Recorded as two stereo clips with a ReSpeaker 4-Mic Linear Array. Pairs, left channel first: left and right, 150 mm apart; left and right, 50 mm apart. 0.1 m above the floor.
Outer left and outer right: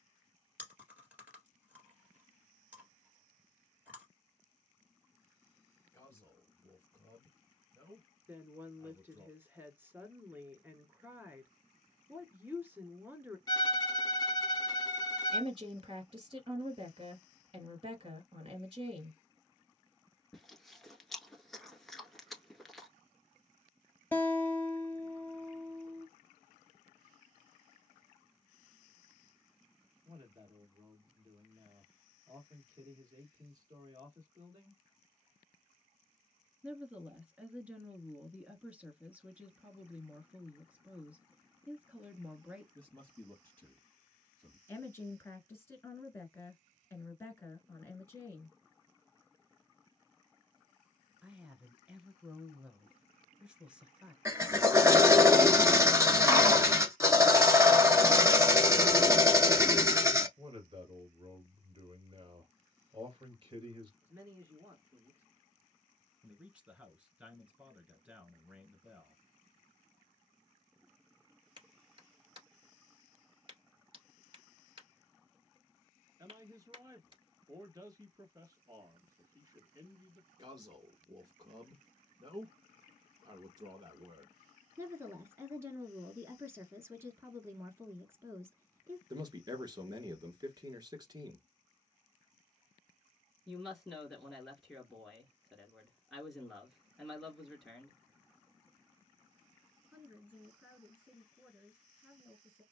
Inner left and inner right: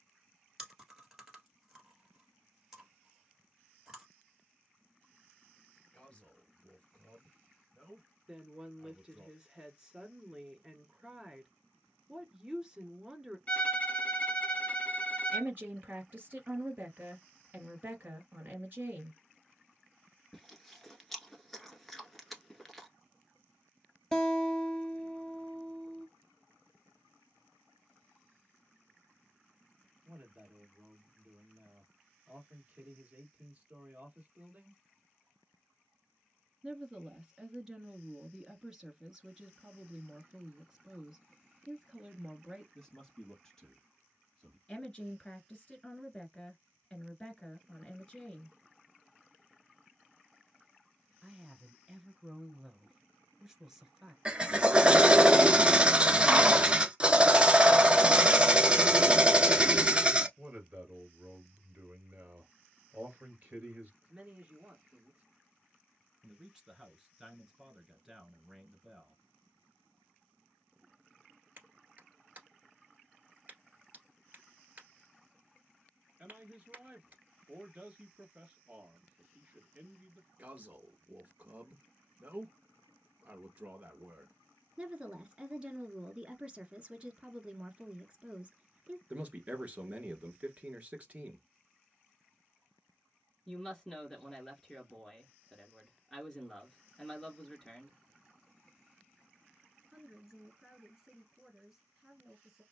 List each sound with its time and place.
0.6 s chewing: 10° right (ahead or behind), 1.8 m
5.9 s a man speaking: 15° left (ahead or behind), 1.9 m
8.3 s a woman speaking: 15° right (ahead or behind), 1.1 m
13.5 s a violin: 30° left (ahead or behind), 0.9 m
15.3 s a woman speaking: 40° right (ahead or behind), 2 m
20.3 s chewing: centre (ahead or behind), 0.9 m
24.1 s a guitar: 15° left (ahead or behind), 0.6 m
30.1 s a man speaking: 25° right (ahead or behind), 1.8 m
36.6 s a woman speaking: 10° right (ahead or behind), 1.3 m
42.8 s a man speaking: centre (ahead or behind), 1.6 m
44.7 s a woman speaking: 20° left (ahead or behind), 1.1 m
51.2 s a woman speaking: 5° right (ahead or behind), 1.3 m
54.2 s a drill: 20° right (ahead or behind), 0.7 m
60.4 s a man speaking: 35° right (ahead or behind), 2 m
64.0 s a man speaking: 20° right (ahead or behind), 1.4 m
66.2 s a man speaking: 10° right (ahead or behind), 1.7 m
71.6 s a clap: 35° right (ahead or behind), 1.7 m
76.2 s a man speaking: 25° right (ahead or behind), 1.3 m
80.4 s a man speaking: 30° right (ahead or behind), 1.4 m
84.8 s a woman speaking: 20° right (ahead or behind), 1.1 m
89.1 s a man speaking: 30° right (ahead or behind), 1.2 m
93.5 s a woman speaking: centre (ahead or behind), 1.4 m
99.9 s a woman speaking: 5° right (ahead or behind), 1.8 m